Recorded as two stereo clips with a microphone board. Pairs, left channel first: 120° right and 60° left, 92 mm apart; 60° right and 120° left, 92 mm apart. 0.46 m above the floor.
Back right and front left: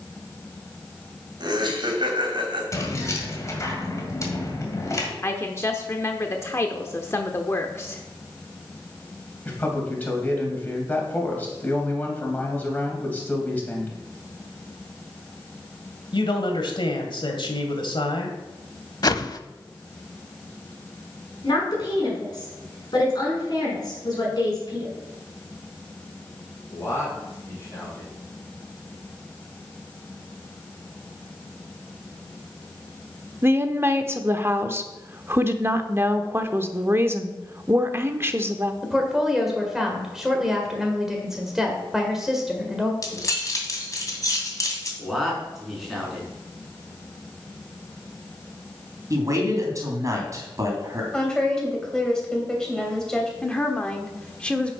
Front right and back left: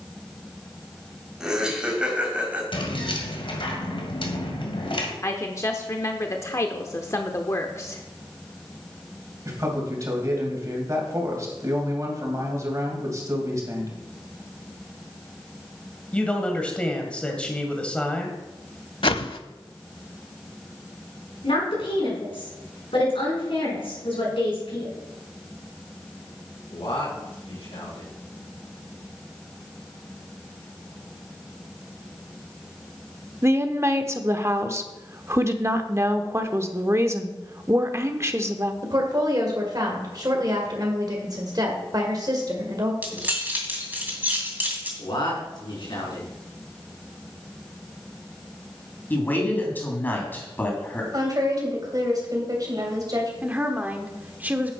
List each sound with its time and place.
1.4 s laughter: 35° left, 3 m; by 2.6 s 45° left, 3.5 m
2.7 s keys jangling: 65° right, 2.0 m
5.2 s a woman speaking: 85° right, 0.8 m
9.4 s a man speaking: 170° left, 2.5 m
16.1 s a man speaking: 140° right, 1.9 m
19.0 s a whoosh: 80° right, 0.7 m
21.4 s a woman speaking: 75° right, 5 m
26.7 s a man speaking: 60° right, 4.5 m
33.4 s a woman speaking: 95° left, 0.8 m
38.8 s a woman speaking: 145° left, 1.8 m
43.0 s keys jangling: 170° right, 2 m
45.0 s a man speaking: 30° right, 4.5 m
49.1 s a man speaking: 10° left, 3 m
51.1 s a woman speaking: 160° left, 3 m
53.4 s a woman speaking: 170° left, 1.1 m